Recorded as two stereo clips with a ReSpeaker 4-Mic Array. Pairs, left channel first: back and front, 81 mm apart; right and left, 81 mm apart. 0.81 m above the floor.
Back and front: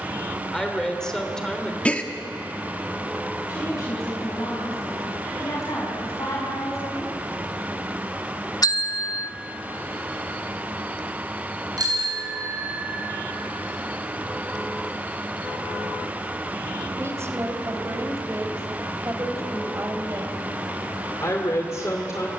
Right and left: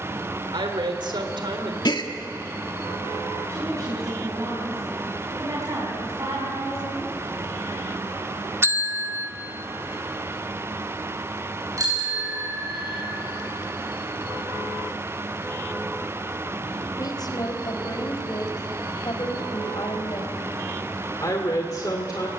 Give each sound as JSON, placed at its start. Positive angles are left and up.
{"t": 0.5, "sound": "a woman speaking", "azimuth_deg": 100, "distance_m": 3.5}
{"t": 1.9, "sound": "a gasp", "azimuth_deg": -105, "distance_m": 1.6}
{"t": 3.5, "sound": "a woman speaking", "azimuth_deg": 135, "distance_m": 5.5}
{"t": 8.6, "sound": "a bell", "azimuth_deg": 150, "distance_m": 1.1}
{"t": 11.8, "sound": "a bicycle bell", "azimuth_deg": 40, "distance_m": 7.0}
{"t": 17.0, "sound": "a woman speaking", "azimuth_deg": -55, "distance_m": 3.5}
{"t": 21.2, "sound": "a woman speaking", "azimuth_deg": -130, "distance_m": 2.0}